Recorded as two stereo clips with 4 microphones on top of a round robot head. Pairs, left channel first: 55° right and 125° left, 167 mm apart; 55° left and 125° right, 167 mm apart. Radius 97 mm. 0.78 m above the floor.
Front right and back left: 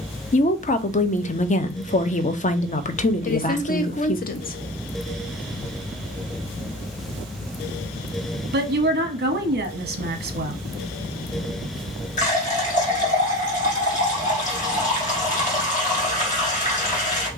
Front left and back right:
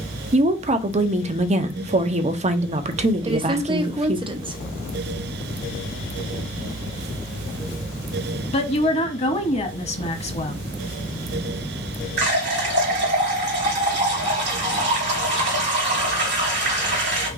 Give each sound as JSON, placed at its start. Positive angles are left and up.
{"t": 0.3, "sound": "a woman speaking", "azimuth_deg": -85, "distance_m": 0.6}
{"t": 3.2, "sound": "a woman speaking", "azimuth_deg": -70, "distance_m": 0.8}
{"t": 8.5, "sound": "a woman speaking", "azimuth_deg": 105, "distance_m": 0.8}
{"t": 12.2, "sound": "a running tap", "azimuth_deg": -100, "distance_m": 2.5}